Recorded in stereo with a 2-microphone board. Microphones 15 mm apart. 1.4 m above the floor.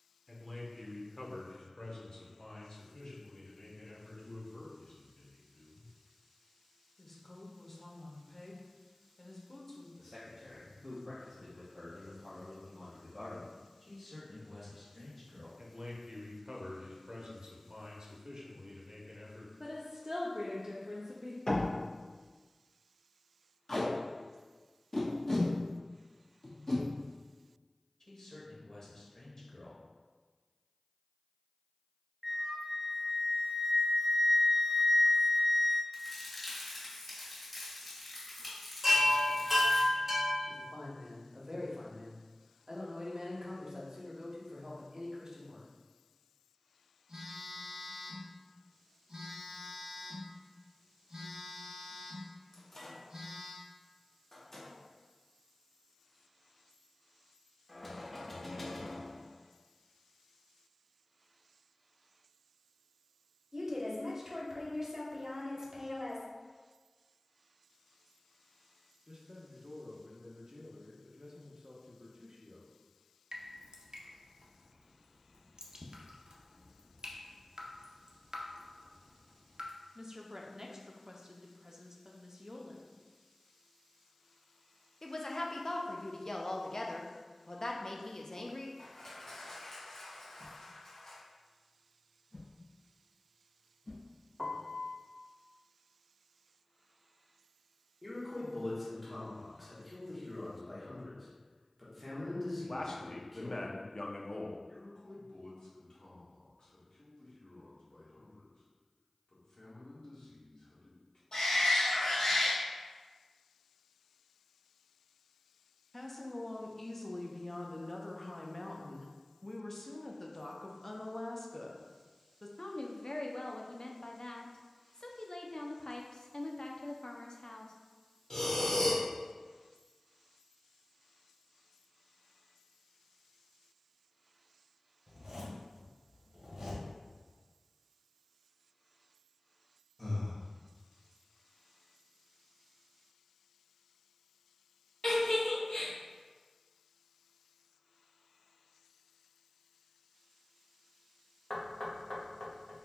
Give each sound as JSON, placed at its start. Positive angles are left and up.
{"t": 0.3, "sound": "a man speaking", "side_deg": 5, "distance_m": 0.8}
{"t": 7.0, "sound": "a woman speaking", "side_deg": 20, "distance_m": 0.8}
{"t": 10.0, "sound": "a man speaking", "side_deg": -5, "distance_m": 1.4}
{"t": 13.8, "sound": "a man speaking", "side_deg": -10, "distance_m": 1.5}
{"t": 15.6, "sound": "a man speaking", "side_deg": -60, "distance_m": 0.8}
{"t": 19.6, "sound": "a woman speaking", "side_deg": -40, "distance_m": 0.5}
{"t": 21.5, "sound": "a door slam", "side_deg": 70, "distance_m": 2.0}
{"t": 23.7, "sound": "tape being pulled", "side_deg": 30, "distance_m": 1.3}
{"t": 28.0, "sound": "a man speaking", "side_deg": 45, "distance_m": 1.2}
{"t": 32.2, "sound": "a flute", "side_deg": -15, "distance_m": 0.5}
{"t": 35.9, "sound": "a crack", "side_deg": 5, "distance_m": 1.9}
{"t": 38.8, "sound": "a chime", "side_deg": -20, "distance_m": 1.6}
{"t": 40.5, "sound": "a man speaking", "side_deg": -50, "distance_m": 0.9}
{"t": 47.1, "sound": "a phone buzzing", "side_deg": -50, "distance_m": 1.3}
{"t": 52.5, "sound": "a microwave", "side_deg": 30, "distance_m": 0.9}
{"t": 57.7, "sound": "knocking", "side_deg": 5, "distance_m": 0.7}
{"t": 63.5, "sound": "a woman speaking", "side_deg": -40, "distance_m": 1.0}
{"t": 69.1, "sound": "a man speaking", "side_deg": -60, "distance_m": 0.7}
{"t": 73.3, "sound": "dripping", "side_deg": -65, "distance_m": 0.5}
{"t": 80.0, "sound": "a woman speaking", "side_deg": -35, "distance_m": 0.6}
{"t": 85.0, "sound": "a woman speaking", "side_deg": 40, "distance_m": 0.6}
{"t": 88.8, "sound": "crushing", "side_deg": 35, "distance_m": 1.0}
{"t": 90.4, "sound": "a whoosh", "side_deg": 65, "distance_m": 1.5}
{"t": 94.4, "sound": "a piano", "side_deg": 20, "distance_m": 0.5}
{"t": 98.0, "sound": "a man speaking", "side_deg": -5, "distance_m": 1.3}
{"t": 102.7, "sound": "a man speaking", "side_deg": 50, "distance_m": 0.6}
{"t": 104.7, "sound": "a man speaking", "side_deg": 75, "distance_m": 1.6}
{"t": 111.3, "sound": "a shout", "side_deg": 70, "distance_m": 1.6}
{"t": 115.9, "sound": "a woman speaking", "side_deg": 15, "distance_m": 0.6}
{"t": 122.6, "sound": "a woman speaking", "side_deg": 65, "distance_m": 0.5}
{"t": 128.3, "sound": "breathing", "side_deg": 40, "distance_m": 0.7}
{"t": 135.1, "sound": "a zipper", "side_deg": -45, "distance_m": 1.4}
{"t": 140.0, "sound": "breathing", "side_deg": 25, "distance_m": 1.2}
{"t": 145.0, "sound": "a giggle", "side_deg": 55, "distance_m": 1.2}
{"t": 151.5, "sound": "knocking", "side_deg": 45, "distance_m": 0.9}